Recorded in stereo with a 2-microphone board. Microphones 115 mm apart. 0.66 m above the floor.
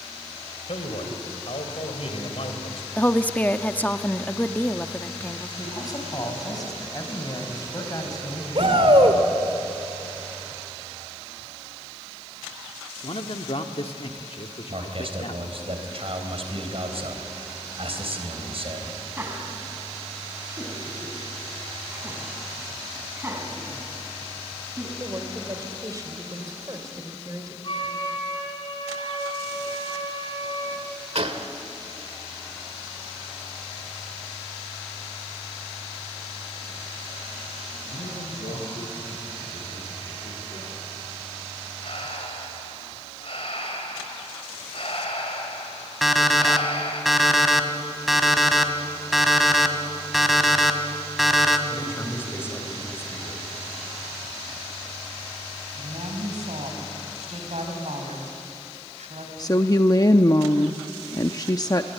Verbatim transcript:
The Holy Spirit had softened a good deal of the rectangle. He also called us to every meal to work out his own. One of them dropped this handkerchief, which Mark guessed at once that the child must be his godson, as the scene said. The work of education begins first in purity. So he lay in Maui, and she sat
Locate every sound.
0.7 s a man speaking: 60° left (ahead or behind), 3.5 m
3.0 s a woman speaking: 15° left (ahead or behind), 0.8 m
5.6 s a man speaking: 35° left (ahead or behind), 4 m
8.6 s a shout: 55° right (ahead or behind), 2.5 m
13.0 s a man speaking: 55° left (ahead or behind), 1.4 m
14.7 s a man speaking: 55° right (ahead or behind), 3.5 m
19.2 s laughter: 20° right (ahead or behind), 4.5 m
25.0 s a woman speaking: 30° right (ahead or behind), 3 m
27.6 s a flute: 50° left (ahead or behind), 3 m
31.1 s a gunshot: 60° right (ahead or behind), 1.6 m
37.9 s a man speaking: 75° left (ahead or behind), 10 m
41.8 s breathing: 55° left (ahead or behind), 3.5 m
46.0 s an alarm clock: centre (ahead or behind), 1.8 m
51.7 s a man speaking: 20° left (ahead or behind), 4.5 m
55.8 s a woman speaking: 80° right, 4.5 m
59.4 s a woman speaking: 35° left (ahead or behind), 0.6 m